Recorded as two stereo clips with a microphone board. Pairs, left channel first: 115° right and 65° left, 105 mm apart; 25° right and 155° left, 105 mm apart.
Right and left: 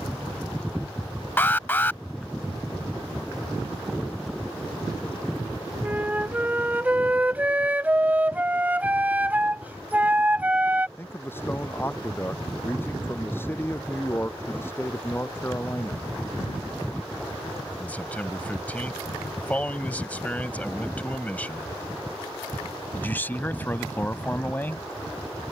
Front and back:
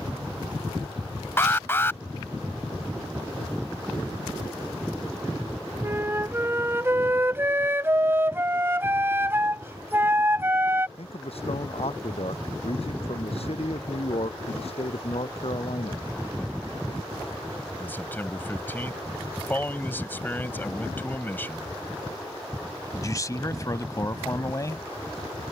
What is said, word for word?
September fifteenth, following this experience, I went to a mission. Did you see her throw the chloroform away?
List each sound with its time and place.
1.4 s an alarm: 65° right
5.8 s a flute: 120° left
11.0 s a man speaking: 45° right
17.8 s a man speaking: 60° right
22.9 s a man speaking: 50° right